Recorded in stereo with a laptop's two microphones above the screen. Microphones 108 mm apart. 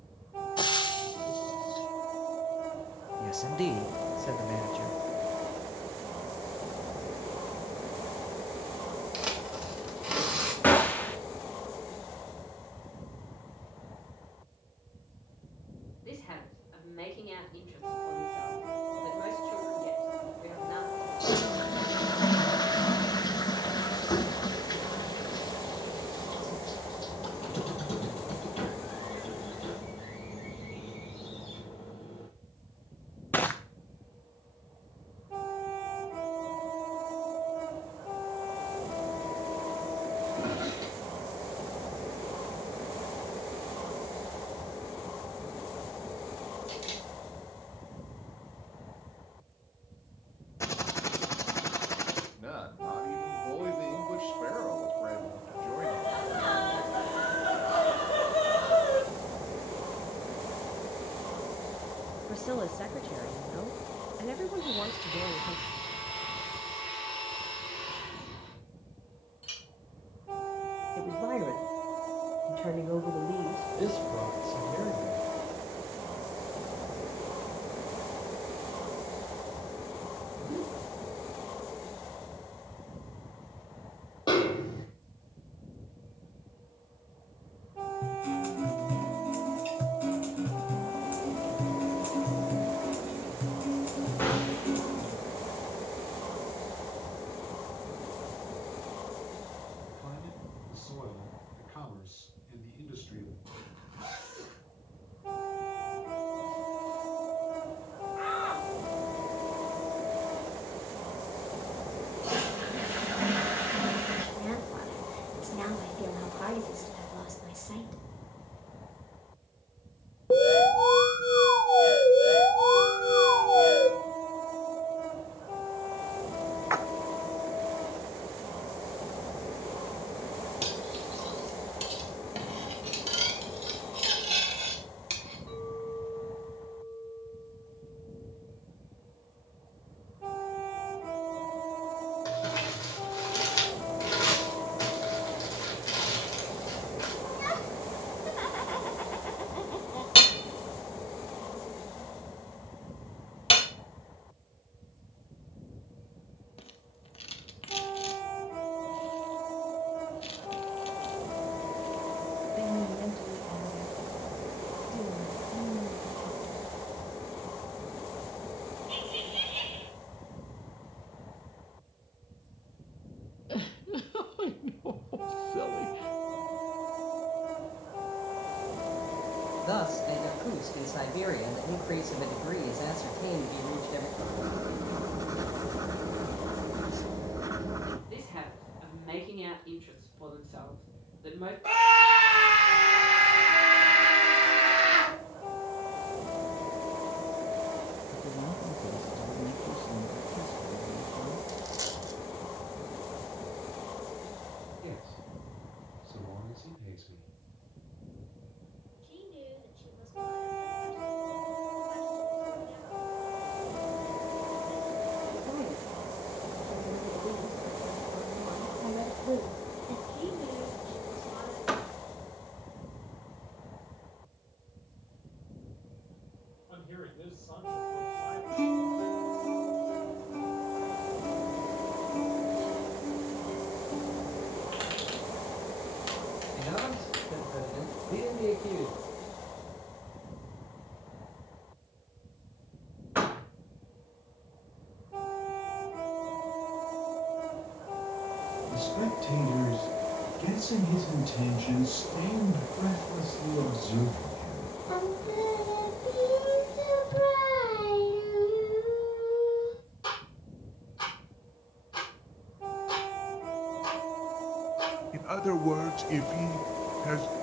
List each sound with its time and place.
0.6 s frying: 45° left (ahead or behind), 0.6 m
3.2 s a man speaking: 5° right (ahead or behind), 0.6 m
9.1 s tearing paper: 10° right (ahead or behind), 1.4 m
10.6 s a gunshot: 15° left (ahead or behind), 0.7 m
16.0 s a woman speaking: 30° left (ahead or behind), 6 m
21.2 s a toilet flushing: 40° left (ahead or behind), 0.7 m
27.2 s a squeak: 70° left (ahead or behind), 5 m
33.3 s crushing: 15° left (ahead or behind), 0.7 m
40.2 s a drawer: 35° right (ahead or behind), 3.5 m
46.7 s a camera shutter: 65° left (ahead or behind), 3.5 m
50.6 s typing on a keyboard: 25° left (ahead or behind), 0.8 m
52.4 s a man speaking: 10° right (ahead or behind), 2 m
55.8 s laughter: 70° left (ahead or behind), 1.7 m
62.3 s a woman speaking: 5° left (ahead or behind), 0.6 m
64.6 s a blender: 50° left (ahead or behind), 5.5 m
69.4 s a clink: 65° left (ahead or behind), 3 m
71.0 s a woman speaking: 20° right (ahead or behind), 1.9 m
73.8 s a man speaking: centre (ahead or behind), 4 m
80.4 s a whoosh: 40° right (ahead or behind), 4.5 m
84.3 s a snare drum: 45° left (ahead or behind), 1.8 m
88.0 s a guitar: 15° right (ahead or behind), 2.5 m
94.2 s a gunshot: 20° left (ahead or behind), 3 m
99.9 s a man speaking: 15° left (ahead or behind), 7 m
103.5 s a zipper: 55° right (ahead or behind), 3.5 m
108.2 s a shout: 5° left (ahead or behind), 5.5 m
112.2 s a toilet flushing: 20° right (ahead or behind), 1.3 m
114.4 s a woman speaking: centre (ahead or behind), 4 m
120.3 s an alarm: 50° left (ahead or behind), 1.7 m
126.7 s a splash: 25° right (ahead or behind), 0.5 m
130.6 s cutlery clinking: 75° right (ahead or behind), 1.5 m
135.5 s a clink: 25° left (ahead or behind), 3.5 m
142.2 s crumpling: 35° left (ahead or behind), 3.5 m
147.2 s laughter: 15° left (ahead or behind), 0.7 m
150.2 s hammering: 60° left (ahead or behind), 1.1 m
156.6 s a rattle: 60° left (ahead or behind), 0.8 m
162.5 s a woman speaking: centre (ahead or behind), 1.2 m
168.9 s laughter: 75° right (ahead or behind), 1.7 m
173.5 s a giggle: 50° left (ahead or behind), 0.7 m
179.6 s a man speaking: 35° left (ahead or behind), 1.4 m
184.2 s writing: 30° right (ahead or behind), 0.5 m
188.1 s a woman speaking: 55° right (ahead or behind), 3 m
191.6 s a scream: 75° right (ahead or behind), 5 m
198.1 s a man speaking: 65° left (ahead or behind), 0.5 m
201.5 s a dropped coin: 30° right (ahead or behind), 1.1 m
204.8 s a man speaking: 60° right (ahead or behind), 4 m
209.0 s a woman speaking: 75° right (ahead or behind), 6 m
215.2 s a woman speaking: 60° right (ahead or behind), 1.6 m
220.1 s a woman speaking: 5° left (ahead or behind), 3.5 m
221.7 s a door slam: 5° right (ahead or behind), 1.2 m
226.7 s a man speaking: 70° left (ahead or behind), 4 m
228.5 s a guitar: 25° left (ahead or behind), 6.5 m
234.7 s tapping: 50° right (ahead or behind), 2.5 m
236.5 s a man speaking: 5° left (ahead or behind), 3.5 m
243.2 s a door slam: 20° right (ahead or behind), 1.6 m
248.7 s a man speaking: 55° left (ahead or behind), 3.5 m
254.9 s singing: 40° left (ahead or behind), 0.9 m
260.0 s ticking: 45° left (ahead or behind), 3 m
265.1 s a man speaking: centre (ahead or behind), 0.5 m